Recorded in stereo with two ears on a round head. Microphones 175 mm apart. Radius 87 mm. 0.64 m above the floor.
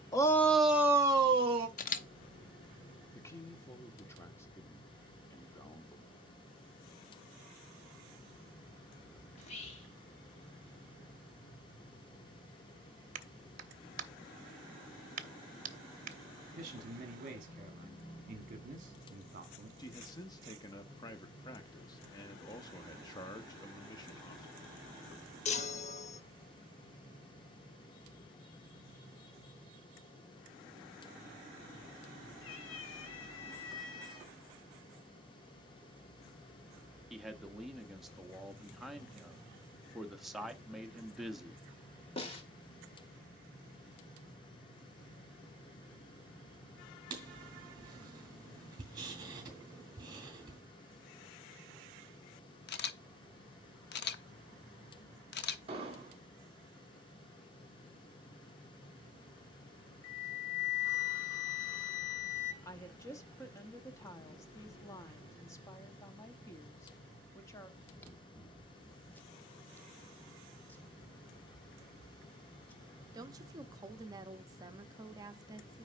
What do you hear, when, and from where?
0.1 s a shout: 20° left (ahead or behind), 0.6 m; by 1.7 s 30° right (ahead or behind), 0.9 m
1.8 s a camera shutter: 45° left (ahead or behind), 0.8 m
3.1 s a man speaking: 15° left (ahead or behind), 1.2 m
9.3 s whispering: 35° left (ahead or behind), 1.7 m
13.2 s a clap: 40° right (ahead or behind), 0.9 m
16.6 s a man speaking: 45° right (ahead or behind), 1.1 m
19.8 s a man speaking: 20° left (ahead or behind), 0.8 m
25.4 s a chime: 35° left (ahead or behind), 0.6 m
32.4 s a cat meowing: 75° left (ahead or behind), 2.5 m
37.1 s a man speaking: centre (ahead or behind), 0.7 m
42.2 s a snare drum: 30° left (ahead or behind), 1.5 m
47.1 s writing: 20° right (ahead or behind), 3 m
52.7 s a camera shutter: 55° left (ahead or behind), 0.8 m
55.7 s an explosion: 30° right (ahead or behind), 1.9 m
60.0 s a flute: 70° left (ahead or behind), 1.1 m
62.6 s a woman speaking: 15° left (ahead or behind), 0.8 m
67.8 s chewing: 10° left (ahead or behind), 0.6 m
73.1 s a woman speaking: 20° right (ahead or behind), 0.7 m